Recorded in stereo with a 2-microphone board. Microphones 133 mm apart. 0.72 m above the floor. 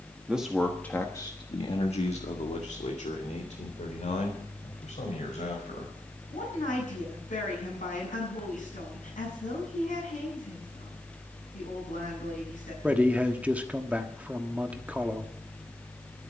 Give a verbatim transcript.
This work taxed the energies of the legislature in eighteen thirty-nine, for some years after. What an idea, bury him by an unholy stone, as though he had hanged himself, the old landlady said. Freddie has just come back from Monte Carlo.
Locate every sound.
0.3 s a man speaking: 10° right (ahead or behind), 1.4 m; by 5.9 s 65° left (ahead or behind), 5 m
6.3 s a woman speaking: 75° left (ahead or behind), 7 m
12.8 s a man speaking: 10° right (ahead or behind), 1.2 m